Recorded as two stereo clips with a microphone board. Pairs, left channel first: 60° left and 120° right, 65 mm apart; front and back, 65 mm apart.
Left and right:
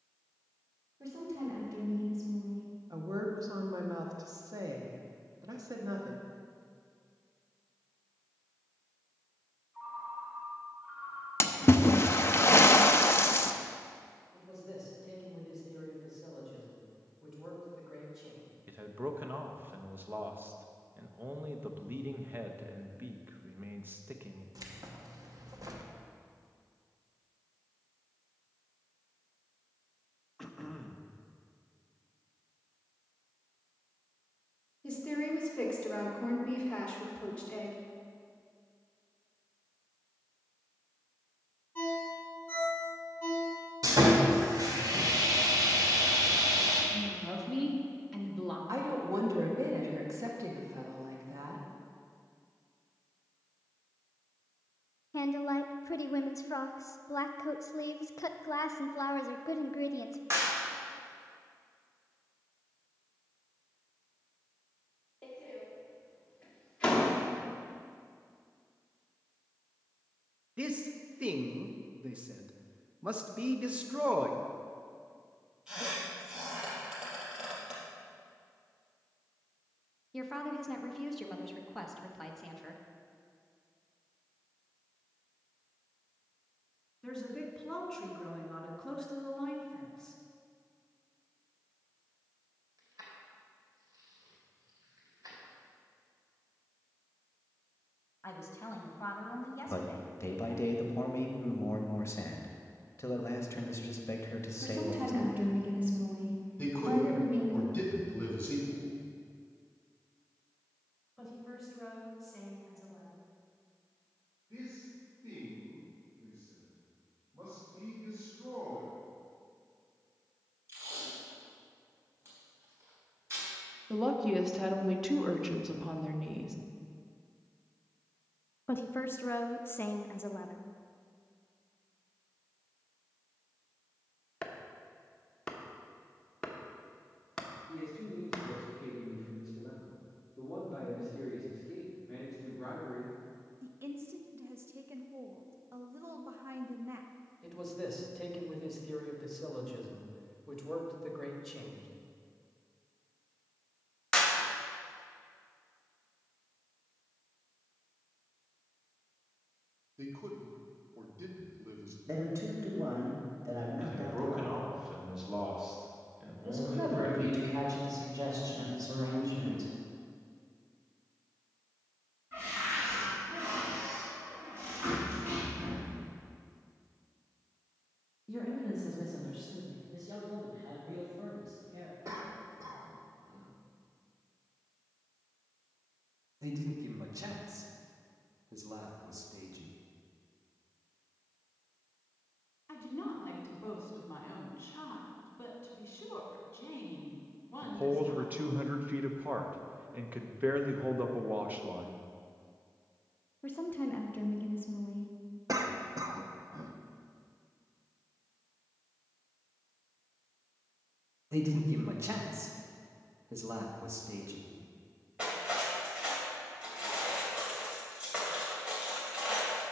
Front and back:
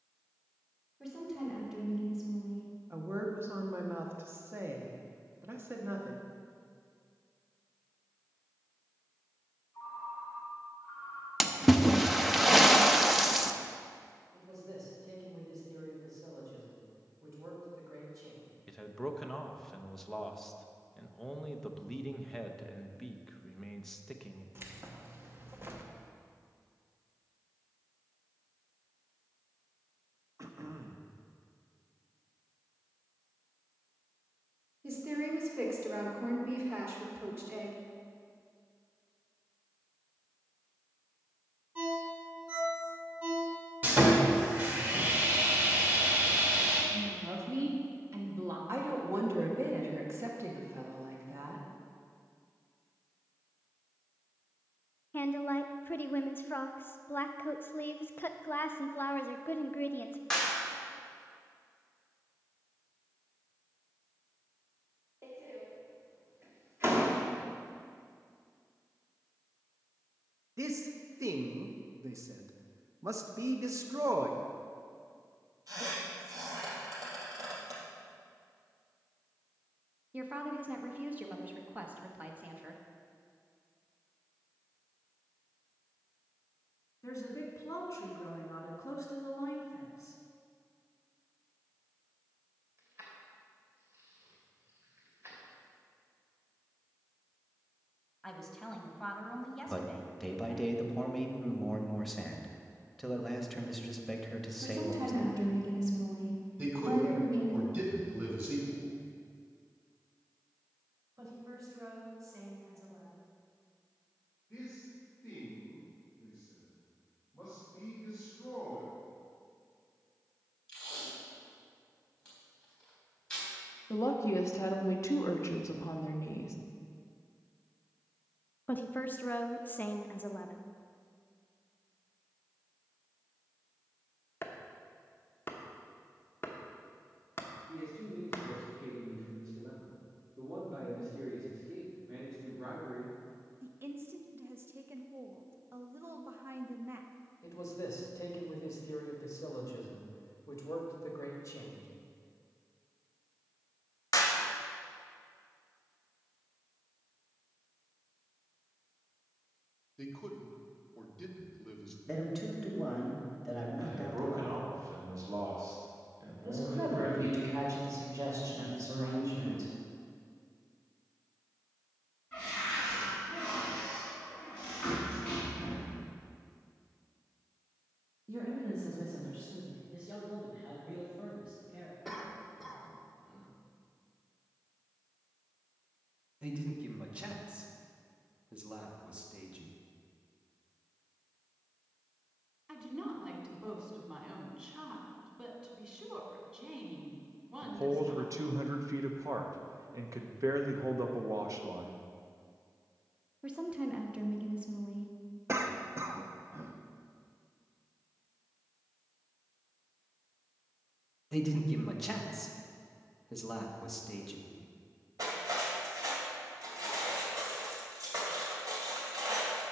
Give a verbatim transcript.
For some time after meeting this woman. A word was on my mouth to say, but I said nothing. It was this, taken with his theory of the syllogism, which worked the great chain. It had broken off and was lost, and only the bleeding head and beak remained sticking. His theory was fixed around corned beef hash with poached egg. You love me and block I me. don't wonder a bit at her accepting a fellow like that. Candlelight, pretty women's frocks, black coat sleeves, cut glass and flowers are good ingredients. This thing, they said, must be destroyed. Your father has not refused your mother's request, replied Sanford. There's a big plum tree growing on it close to the line fence. I was telling your father only yesterday. But day by day the poor maiden grew more and more sad, till at last her mistress begged her to say what was happening. For some time after meeting Simone, they couldn't remained... or didn't live as equal. But he first wrote, sang as a lad. This thing, they said, must be destroyed. The luckiest had only two urchins upon their knees. But he first wrote, sang as eleven. He has two means of extricating me from this dilemma. The one by a mysterious escape, managed through bribery. The instant it has taken hold, a little behind the neck. It was this, taken with his theory of the syllogism, which worked the great chain. They couldn't or didn't live as... Then two to one that I've not got the luck. It had broken off and was lost. And it was clever of you to catch at the suggestion of this arrangement. Your Eminence has misunderstood me. This young woman had real firmness of character. They didn't give him a chance. His laugh was stagey. I do not like to boast of my own child, but to be sure, Jane... One the poles were two hundred feet apart and could barely hold up a wash line. For some time after meeting Simone. They didn't give him a chance. His laugh was stagey.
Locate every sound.
1.0 s a woman speaking: 100° right, 3 m
2.9 s a woman speaking: 130° right, 1.0 m
9.7 s a ringtone: 55° right, 3.5 m
11.4 s a splash: 95° left, 0.5 m
14.3 s a man speaking: 155° left, 4 m
18.7 s a man speaking: 85° right, 0.7 m
24.6 s keys jangling: 130° right, 0.9 m
30.4 s throat clearing: 145° left, 0.7 m
34.8 s a woman speaking: 130° left, 1.9 m
41.8 s a ringtone: 115° left, 2.5 m
43.8 s sawing: 115° right, 1.9 m
46.9 s a woman speaking: 145° left, 1.7 m
48.7 s a woman speaking: 145° right, 1.4 m
55.1 s a woman speaking: 50° left, 0.5 m
60.3 s a clap: 80° right, 2.5 m
65.2 s a door slam: 130° left, 1.4 m
70.6 s a man speaking: 170° left, 0.8 m
75.7 s a squeak: 160° left, 3.5 m
80.1 s a woman speaking: 140° left, 0.9 m
87.0 s a woman speaking: 30° right, 2 m
92.8 s keys jangling: 130° right, 2.5 m
98.2 s a woman speaking: 85° left, 1.2 m
99.7 s a man speaking: 90° left, 1.1 m
104.6 s a woman speaking: straight behind, 1.8 m
106.6 s a man speaking: 125° left, 2.5 m
111.2 s a woman speaking: 150° left, 3.5 m
114.5 s a man speaking: 80° right, 3 m
120.7 s tape being pulled: 75° right, 4 m
123.9 s a woman speaking: 35° right, 1.0 m
128.7 s a woman speaking: 40° left, 0.6 m
134.4 s chopping: 5° right, 0.9 m
137.7 s a man speaking: 150° left, 2.5 m
143.6 s a woman speaking: 150° right, 0.8 m
147.4 s a man speaking: 30° right, 1.6 m
154.1 s a clap: 20° right, 1.4 m
160.0 s a man speaking: 85° right, 1.5 m
162.1 s a man speaking: 95° right, 2 m
163.8 s a man speaking: 160° left, 1.5 m
166.4 s a woman speaking: 145° right, 3 m
172.3 s a cupboard door: 70° right, 4 m
178.3 s a woman speaking: 150° left, 1.5 m
179.9 s a man speaking: 100° right, 3 m
182.1 s a cough: 90° right, 1.9 m
186.4 s a man speaking: 110° right, 1.4 m
192.7 s a woman speaking: 110° left, 2.0 m
197.6 s a man speaking: straight behind, 0.8 m
203.4 s a woman speaking: 110° left, 0.8 m
205.5 s a cough: 135° right, 1.0 m
211.3 s a man speaking: 85° right, 1.3 m
215.2 s cutlery clinking: 165° left, 3 m